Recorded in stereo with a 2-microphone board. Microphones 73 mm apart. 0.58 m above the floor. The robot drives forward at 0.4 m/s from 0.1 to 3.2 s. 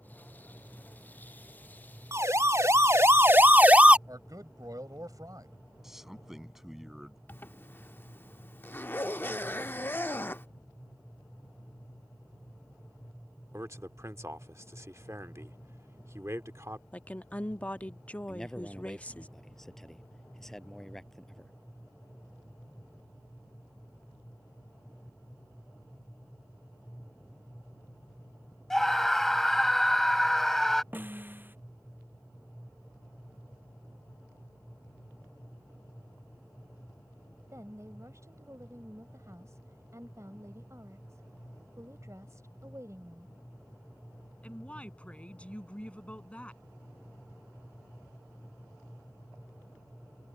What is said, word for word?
are good broiled or fried. Something to your... Over to the Prince office to see Ferrenby. He waved a cop... Like an unbodied joy never whose race is... Body, said Teddy, his head more erect than ever. Then they rushed into the living room of the house and found Lady Aurex, fully dressed, awaiting them. And why, pray, do you grieve about that?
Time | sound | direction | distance
2.1 | a siren | 45° right (ahead or behind) | ?
4.1 | a man speaking | 55° right (ahead or behind) | ?
5.8 | a man speaking | 5° right (ahead or behind) | ?
7.3 | a zipper | 30° left (ahead or behind) | ?
13.5 | a man speaking | 40° right (ahead or behind) | ?
16.9 | a woman speaking | 20° left (ahead or behind) | ?
18.3 | a man speaking | 5° left (ahead or behind) | ?
28.7 | a scream | 5° left (ahead or behind) | ?
30.9 | a snare drum | 30° right (ahead or behind) | ?
37.5 | a woman speaking | 45° right (ahead or behind) | ?
44.4 | a woman speaking | 15° left (ahead or behind) | ?